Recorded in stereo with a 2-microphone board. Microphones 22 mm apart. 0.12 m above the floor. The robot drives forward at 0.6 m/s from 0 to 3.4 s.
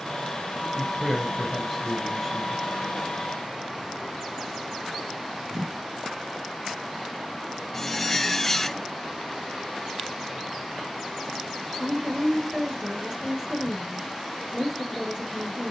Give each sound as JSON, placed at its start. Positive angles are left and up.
{"t": 0.8, "sound": "a man speaking", "side_deg": -10, "distance_m": 2.5}
{"t": 5.5, "sound": "a thud", "side_deg": -35, "distance_m": 1.7}
{"t": 7.7, "sound": "a zipper", "side_deg": 15, "distance_m": 0.6}
{"t": 11.8, "sound": "a woman speaking", "side_deg": -30, "distance_m": 1.9}